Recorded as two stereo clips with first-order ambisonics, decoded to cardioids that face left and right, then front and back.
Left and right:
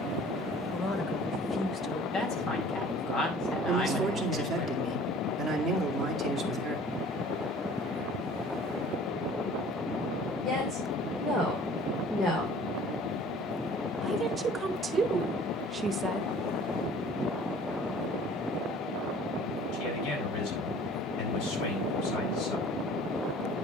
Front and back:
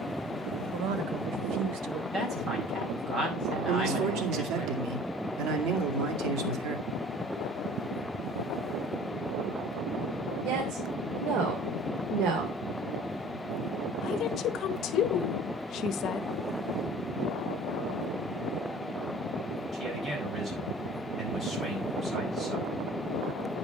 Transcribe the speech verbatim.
Veronica refused to look. That's a fine cat you've got. The misfortunes affected me, and I mingled my tears with her. Yes. No. No. Why didn't you come too? She said. She had again arisen and was swaying from side to side.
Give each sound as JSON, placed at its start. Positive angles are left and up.
{"t": 0.7, "sound": "a woman speaking", "azimuth_deg": 165, "distance_m": 1.2}
{"t": 2.1, "sound": "a man speaking", "azimuth_deg": 130, "distance_m": 5.5}
{"t": 3.7, "sound": "a man speaking", "azimuth_deg": -170, "distance_m": 2.5}
{"t": 10.4, "sound": "a woman speaking", "azimuth_deg": 155, "distance_m": 2.5}
{"t": 14.0, "sound": "a woman speaking", "azimuth_deg": -25, "distance_m": 0.9}
{"t": 19.7, "sound": "a man speaking", "azimuth_deg": 110, "distance_m": 5.5}